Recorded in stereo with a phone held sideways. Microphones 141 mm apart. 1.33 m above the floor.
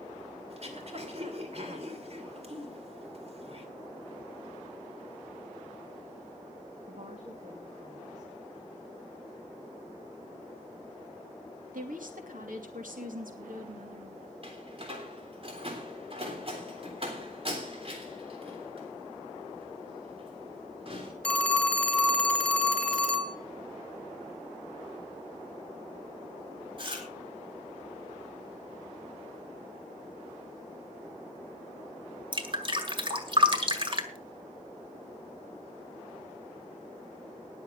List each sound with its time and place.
0.5 s throat clearing: 50° right (ahead or behind), 2.5 m
6.9 s a woman speaking: 60° right (ahead or behind), 1.8 m
11.7 s a woman speaking: 80° right, 2.5 m
14.4 s a door slam: 45° right (ahead or behind), 3.5 m
21.2 s a phone ringing: 10° left (ahead or behind), 1.6 m
26.8 s chewing: 40° right (ahead or behind), 4 m
32.3 s dripping: 35° right (ahead or behind), 1.7 m